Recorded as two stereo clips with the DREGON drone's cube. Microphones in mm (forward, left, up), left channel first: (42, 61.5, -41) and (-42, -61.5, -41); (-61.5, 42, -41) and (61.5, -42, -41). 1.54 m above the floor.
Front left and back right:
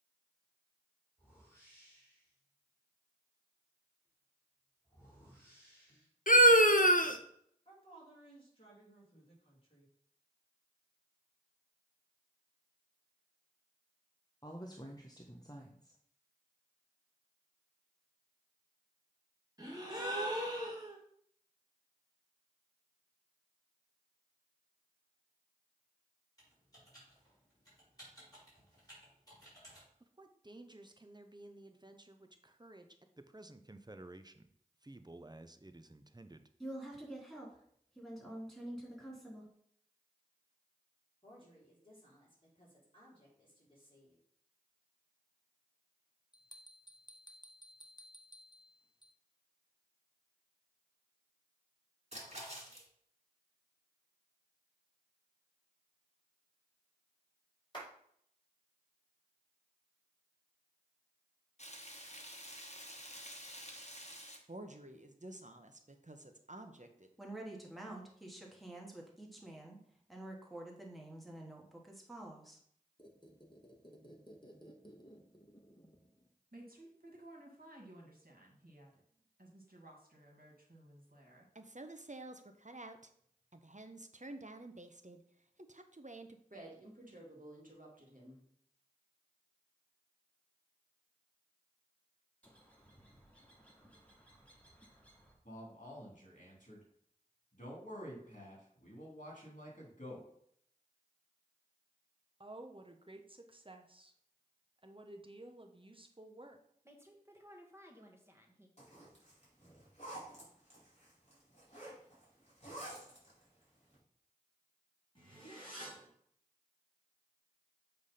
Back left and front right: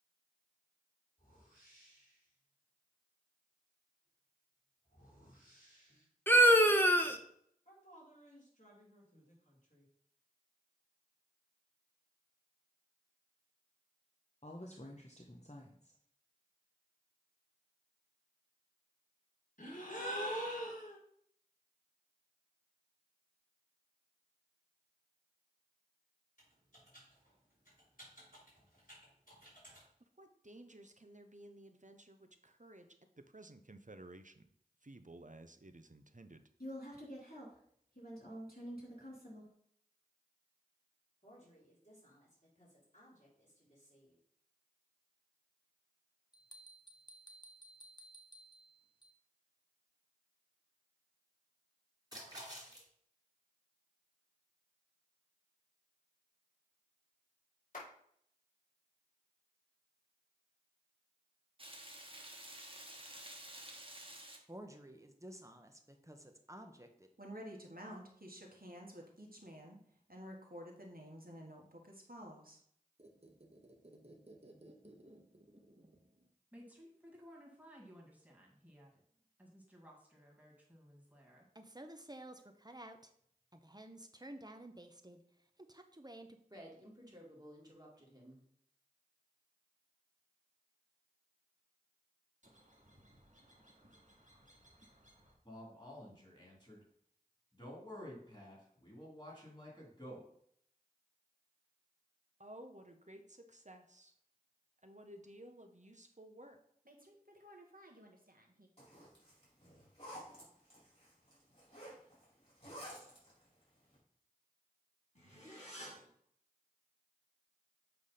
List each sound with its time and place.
1.2 s a whoosh: 130° left, 3 m
6.3 s a scream: 70° left, 0.9 m
7.7 s a woman speaking: 110° left, 3 m
14.4 s a woman speaking: 115° left, 0.7 m
19.6 s a gasp: 170° left, 1.5 m
26.4 s typing on a keyboard: 120° left, 5 m
30.0 s a woman speaking: 65° right, 0.7 m
33.2 s a man speaking: 60° right, 0.5 m
36.6 s a woman speaking: 145° left, 3 m
41.2 s a woman speaking: 110° left, 3.5 m
46.3 s a bell: 100° left, 0.9 m
52.1 s a splash: 95° right, 2.5 m
57.7 s a clap: 115° left, 4.5 m
61.6 s frying: 15° left, 1.1 m
64.5 s a woman speaking: 100° right, 0.8 m
67.2 s a woman speaking: 35° right, 1.5 m
73.0 s a squeak: 5° left, 1.0 m
76.5 s a woman speaking: 115° right, 2 m
81.5 s a woman speaking: 95° right, 0.7 m
86.5 s a woman speaking: 100° right, 2.0 m
92.4 s a bird: 20° right, 1.5 m
95.5 s a man speaking: 90° left, 3 m
102.4 s a woman speaking: 70° right, 0.8 m
106.8 s a woman speaking: 50° right, 1.4 m
108.8 s a zipper: 100° left, 4.5 m
115.2 s a zipper: 105° left, 4 m